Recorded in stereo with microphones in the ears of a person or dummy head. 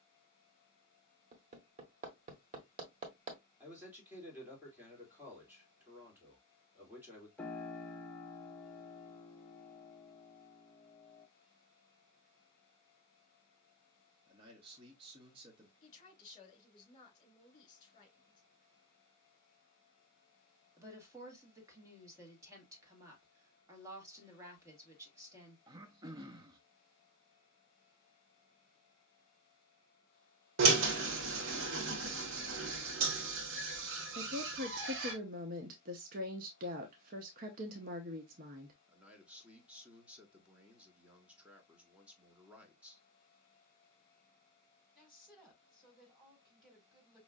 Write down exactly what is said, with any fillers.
I was educated at Upper Canada College, Toronto, of which I was... A night of sleep soon set the... He tried to show that he was not in the least frightened. About a fourth of the canoes that attempt to come up are lost in the rapids which extend... At what particular moment the strange doubt first crept into Marguerite's mind? A night of sleep soon set the brains of Young's trappers once more to rights. Now sit up so that all can get a good look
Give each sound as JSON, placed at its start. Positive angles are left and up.
{"t": 1.3, "sound": "hammering", "side_deg": -45, "distance_m": 1.2}
{"t": 3.6, "sound": "a man speaking", "side_deg": -10, "distance_m": 2.5}
{"t": 7.4, "sound": "a piano", "side_deg": 10, "distance_m": 1.0}
{"t": 14.3, "sound": "a man speaking", "side_deg": -30, "distance_m": 1.4}
{"t": 15.8, "sound": "a woman speaking", "side_deg": 25, "distance_m": 3.0}
{"t": 20.8, "sound": "a woman speaking", "side_deg": -15, "distance_m": 1.9}
{"t": 25.7, "sound": "throat clearing", "side_deg": -25, "distance_m": 0.7}
{"t": 30.6, "sound": "a drill", "side_deg": -75, "distance_m": 1.4}
{"t": 34.1, "sound": "a woman speaking", "side_deg": -45, "distance_m": 0.8}
{"t": 38.9, "sound": "a man speaking", "side_deg": -5, "distance_m": 1.3}
{"t": 45.0, "sound": "a woman speaking", "side_deg": 0, "distance_m": 4.5}